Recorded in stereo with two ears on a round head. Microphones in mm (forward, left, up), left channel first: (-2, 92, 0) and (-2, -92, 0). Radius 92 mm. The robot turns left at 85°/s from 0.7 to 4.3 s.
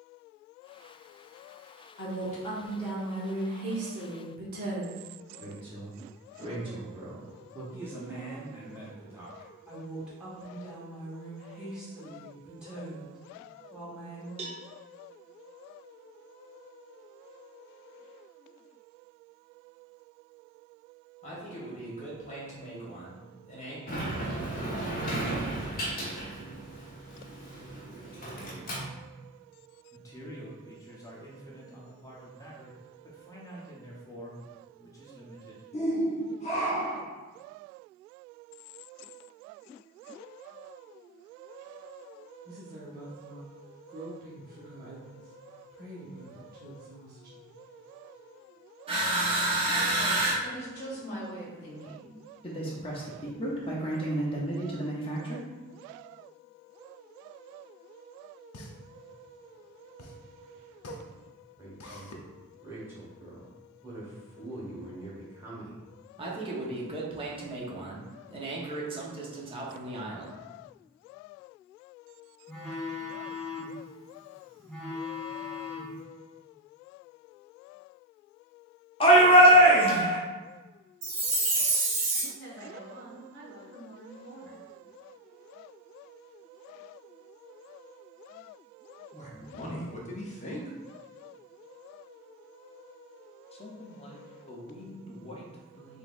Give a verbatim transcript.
I walked up and down my room hastily, perturbed. Rachel, Rachel, bro. Look, he's a man and medical talk. I walked up and down my room hastily, perturbed, while my emotions. I think it would be a good plan to make one. An egg. Material creatures are infinite on the part of matter, but finite in their form, which is limited. Missus Arbuthnot, groping through her eyelids, praying about to exhaustion. It is just my way of thinking. Did they suppress the beetroot by granting an indemnity to the manufacturer? Rachel, girl, what a fool you were near becoming. I think it would be a good plan to make one, and anchor it some distance out from the island. Are you ready? Why, Bonnie, what did he think? Something like a winged white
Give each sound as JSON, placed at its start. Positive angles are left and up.
{"t": 2.0, "sound": "a woman speaking", "azimuth_deg": 75, "distance_m": 0.9}
{"t": 5.4, "sound": "a woman speaking", "side_deg": -25, "distance_m": 1.3}
{"t": 7.7, "sound": "a man speaking", "side_deg": -10, "distance_m": 0.7}
{"t": 9.7, "sound": "a woman speaking", "side_deg": -5, "distance_m": 1.9}
{"t": 14.4, "sound": "a cowbell", "side_deg": -30, "distance_m": 0.6}
{"t": 21.2, "sound": "a man speaking", "side_deg": 35, "distance_m": 1.4}
{"t": 23.9, "sound": "a sliding door", "side_deg": 40, "distance_m": 1.0}
{"t": 29.9, "sound": "a man speaking", "side_deg": 15, "distance_m": 0.8}
{"t": 35.7, "sound": "a shout", "side_deg": 30, "distance_m": 1.5}
{"t": 42.5, "sound": "a woman speaking", "side_deg": -45, "distance_m": 0.9}
{"t": 48.9, "sound": "crushing", "side_deg": -25, "distance_m": 1.0}
{"t": 50.4, "sound": "a woman speaking", "side_deg": 30, "distance_m": 1.2}
{"t": 52.4, "sound": "a man speaking", "side_deg": 25, "distance_m": 0.6}
{"t": 58.5, "sound": "a pop", "side_deg": 70, "distance_m": 0.6}
{"t": 61.6, "sound": "a woman speaking", "side_deg": -10, "distance_m": 1.9}
{"t": 66.2, "sound": "a man speaking", "side_deg": -25, "distance_m": 0.8}
{"t": 72.5, "sound": "a phone buzzing", "side_deg": 0, "distance_m": 1.2}
{"t": 79.0, "sound": "a shout", "side_deg": 25, "distance_m": 0.9}
{"t": 81.0, "sound": "a chime", "side_deg": -80, "distance_m": 2.0}
{"t": 82.3, "sound": "a woman speaking", "side_deg": -50, "distance_m": 1.4}
{"t": 89.1, "sound": "a man speaking", "side_deg": 35, "distance_m": 0.9}
{"t": 93.5, "sound": "a man speaking", "side_deg": 30, "distance_m": 0.7}